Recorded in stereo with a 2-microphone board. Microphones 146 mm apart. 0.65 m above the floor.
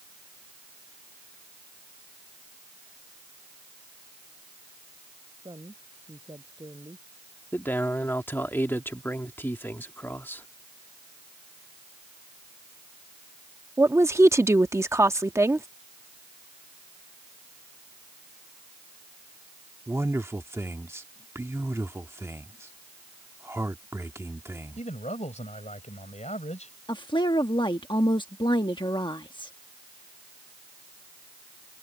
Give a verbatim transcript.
Son, he said sternly. Sit down and I'll tell Ada to bring the tea things across. What was he to do with these costly things? Wonderful things, beautiful things, heartbreaking things. Even Ruggles and I like him on the average. A flare of light almost blinded her eyes.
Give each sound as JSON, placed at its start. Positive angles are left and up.
{"t": 5.5, "sound": "a woman speaking", "side_deg": -30}
{"t": 7.5, "sound": "a man speaking", "side_deg": 15}
{"t": 13.8, "sound": "a woman speaking", "side_deg": -20}
{"t": 19.9, "sound": "a man speaking", "side_deg": -20}
{"t": 24.8, "sound": "a man speaking", "side_deg": 55}
{"t": 26.9, "sound": "a woman speaking", "side_deg": 35}